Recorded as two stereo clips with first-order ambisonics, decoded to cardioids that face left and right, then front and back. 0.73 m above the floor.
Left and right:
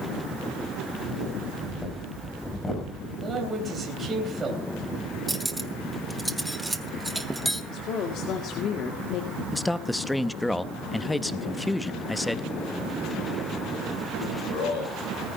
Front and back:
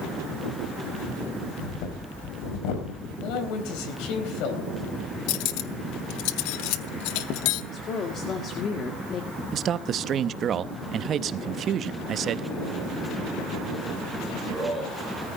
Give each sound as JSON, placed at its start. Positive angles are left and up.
{"t": 1.6, "sound": "breathing", "azimuth_deg": 10, "distance_m": 5.0}
{"t": 3.2, "sound": "a man speaking", "azimuth_deg": -20, "distance_m": 3.0}
{"t": 5.3, "sound": "cutlery clinking", "azimuth_deg": -5, "distance_m": 1.0}
{"t": 7.7, "sound": "a woman speaking", "azimuth_deg": 55, "distance_m": 1.9}
{"t": 9.5, "sound": "a man speaking", "azimuth_deg": 170, "distance_m": 0.6}
{"t": 14.3, "sound": "a man speaking", "azimuth_deg": 80, "distance_m": 9.5}